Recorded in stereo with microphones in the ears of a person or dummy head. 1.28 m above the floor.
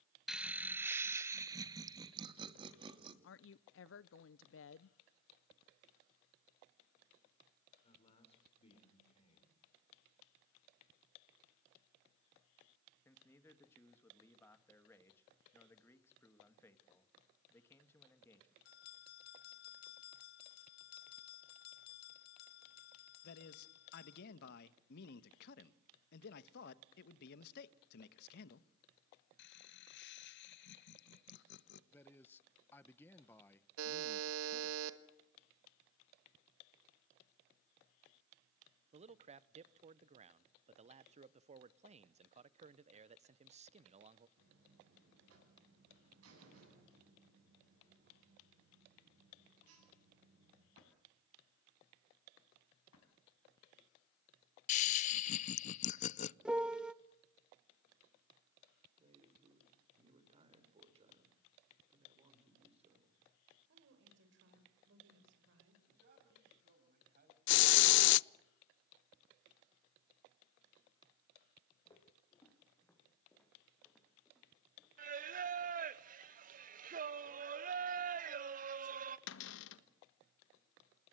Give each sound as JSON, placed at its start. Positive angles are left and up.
{"t": 0.3, "sound": "laughter", "side_deg": 0, "distance_m": 0.7}
{"t": 3.2, "sound": "a woman speaking", "side_deg": 65, "distance_m": 0.5}
{"t": 7.8, "sound": "a man speaking", "side_deg": 35, "distance_m": 3.5}
{"t": 13.1, "sound": "a man speaking", "side_deg": 10, "distance_m": 1.7}
{"t": 18.6, "sound": "a bell", "side_deg": 55, "distance_m": 2.0}
{"t": 23.2, "sound": "a man speaking", "side_deg": 55, "distance_m": 1.1}
{"t": 29.4, "sound": "laughter", "side_deg": 65, "distance_m": 1.3}
{"t": 31.9, "sound": "a man speaking", "side_deg": 10, "distance_m": 0.6}
{"t": 33.8, "sound": "a buzzer", "side_deg": -75, "distance_m": 1.5}
{"t": 38.9, "sound": "a man speaking", "side_deg": -30, "distance_m": 0.7}
{"t": 44.4, "sound": "a buzzer", "side_deg": -80, "distance_m": 9.0}
{"t": 50.8, "sound": "a drawer", "side_deg": 80, "distance_m": 4.5}
{"t": 54.7, "sound": "laughter", "side_deg": 35, "distance_m": 0.7}
{"t": 56.5, "sound": "a piano", "side_deg": -5, "distance_m": 0.6}
{"t": 59.0, "sound": "a man speaking", "side_deg": -30, "distance_m": 4.5}
{"t": 63.7, "sound": "a woman speaking", "side_deg": -65, "distance_m": 6.5}
{"t": 65.9, "sound": "a man speaking", "side_deg": -50, "distance_m": 7.0}
{"t": 67.5, "sound": "a hiss", "side_deg": 60, "distance_m": 0.5}
{"t": 71.8, "sound": "footsteps", "side_deg": 25, "distance_m": 4.0}
{"t": 75.0, "sound": "singing", "side_deg": -40, "distance_m": 0.8}
{"t": 79.3, "sound": "a cupboard door", "side_deg": 65, "distance_m": 1.5}